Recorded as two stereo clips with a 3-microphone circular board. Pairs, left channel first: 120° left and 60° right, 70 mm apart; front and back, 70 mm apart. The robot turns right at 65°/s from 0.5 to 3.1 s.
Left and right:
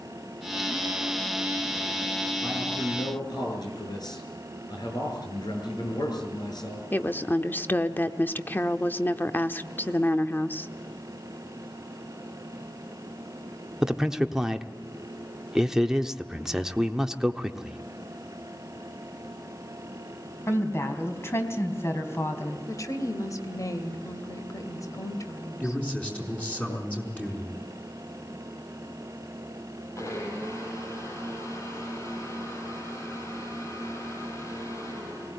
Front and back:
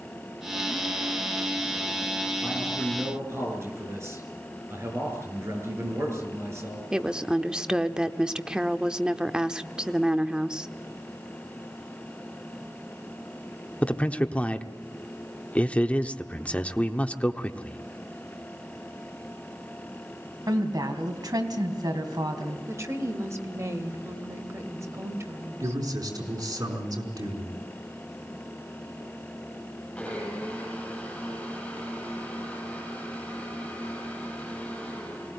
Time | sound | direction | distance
2.4 | a man speaking | 90° left | 7 m
6.9 | a woman speaking | 115° left | 0.8 m
13.8 | a man speaking | 10° left | 0.9 m
20.5 | a woman speaking | 170° left | 3 m
22.7 | a woman speaking | 145° left | 2.5 m
25.6 | a man speaking | 170° right | 5 m
30.0 | a blender | 75° left | 9.5 m